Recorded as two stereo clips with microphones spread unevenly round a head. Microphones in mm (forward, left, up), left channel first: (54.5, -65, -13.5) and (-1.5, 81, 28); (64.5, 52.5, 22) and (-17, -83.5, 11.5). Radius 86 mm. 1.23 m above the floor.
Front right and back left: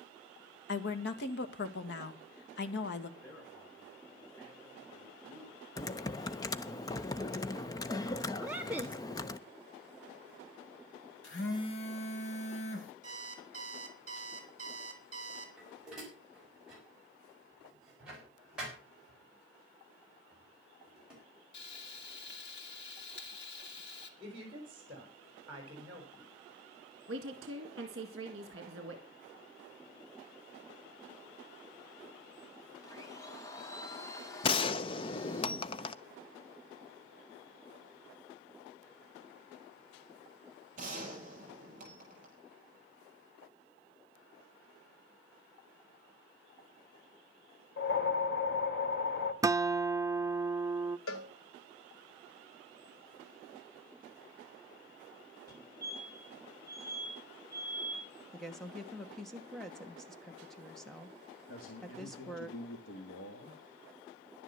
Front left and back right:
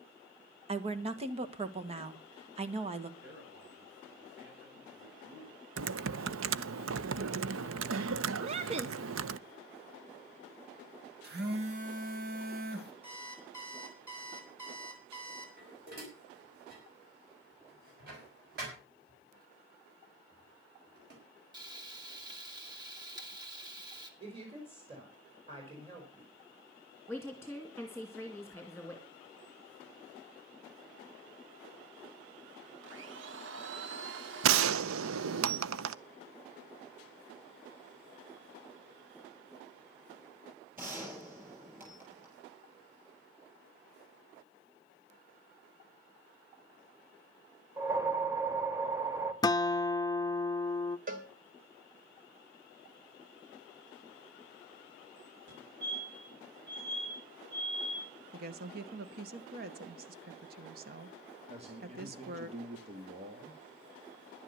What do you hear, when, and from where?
0.7 s a woman speaking: 70° right, 1.6 m
3.2 s a man speaking: 145° right, 7.5 m
5.8 s typing on a keyboard: 145° right, 0.6 m
8.4 s a woman speaking: 155° right, 0.7 m
11.2 s a phone buzzing: 100° right, 2.5 m
13.0 s an alarm clock: 160° left, 3 m
15.6 s dishes clattering: 165° right, 6.5 m
21.5 s frying: 55° right, 3 m
24.2 s a woman speaking: 175° left, 4 m
27.1 s a woman speaking: 150° left, 2 m
32.8 s a blender: 140° right, 1.0 m
34.4 s a gunshot: 135° right, 0.5 m
40.8 s a gunshot: 165° left, 6.5 m
47.8 s a whoosh: 50° right, 1.9 m
49.4 s a guitar: 35° left, 0.5 m
51.1 s a cowbell: 80° right, 2 m
55.5 s a fire alarm: 140° right, 7 m
58.3 s a woman speaking: 150° right, 1.1 m
61.5 s a man speaking: 65° right, 1.7 m